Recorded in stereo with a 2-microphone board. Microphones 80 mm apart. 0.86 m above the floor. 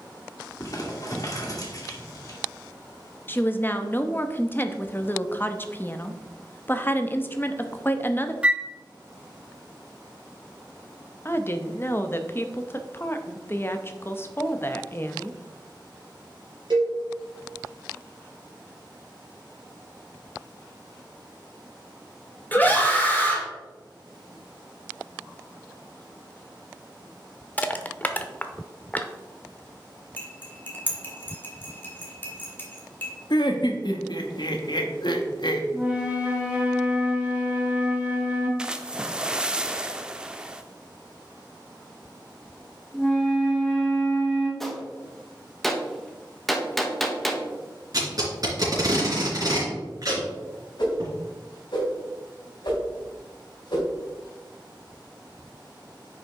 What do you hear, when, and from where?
0.6 s crumpling: 45° left (ahead or behind), 2 m
3.3 s a woman speaking: 25° left (ahead or behind), 0.8 m
8.4 s a flute: 15° right (ahead or behind), 0.6 m
11.2 s a woman speaking: 30° left (ahead or behind), 0.7 m
16.7 s a cowbell: 75° right (ahead or behind), 3 m
22.5 s a scream: 25° left (ahead or behind), 2.5 m
27.6 s crushing: 20° left (ahead or behind), 0.7 m
30.2 s cutlery clinking: 25° left (ahead or behind), 1.7 m
33.3 s laughter: 65° left (ahead or behind), 1.2 m
35.7 s a flute: 15° right (ahead or behind), 1.8 m
38.6 s a splash: 10° right (ahead or behind), 0.6 m
42.9 s a flute: 20° left (ahead or behind), 4.5 m
44.6 s a gunshot: 5° left (ahead or behind), 1.1 m
47.9 s tape being pulled: 50° right (ahead or behind), 3.5 m
50.1 s a whoosh: 65° left (ahead or behind), 3 m